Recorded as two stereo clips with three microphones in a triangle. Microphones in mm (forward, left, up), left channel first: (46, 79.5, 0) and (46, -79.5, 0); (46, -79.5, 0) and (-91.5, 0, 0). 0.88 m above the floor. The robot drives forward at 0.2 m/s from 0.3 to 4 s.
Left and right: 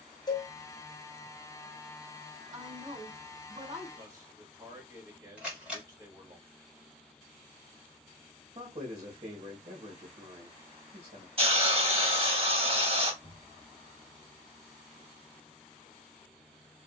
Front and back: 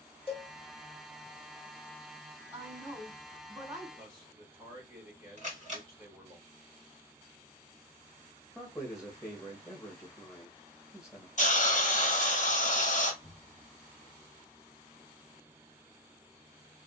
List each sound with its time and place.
0.3 s a cowbell: 25° left, 0.9 m
2.5 s a woman speaking: 145° right, 1.8 m; by 3.9 s 150° right, 2.0 m
4.0 s a man speaking: 155° right, 1.6 m
5.4 s a camera shutter: 170° right, 1.7 m
8.6 s a man speaking: 125° right, 0.9 m
11.4 s a hiss: 45° right, 0.9 m
13.2 s a cupboard door: 175° left, 1.9 m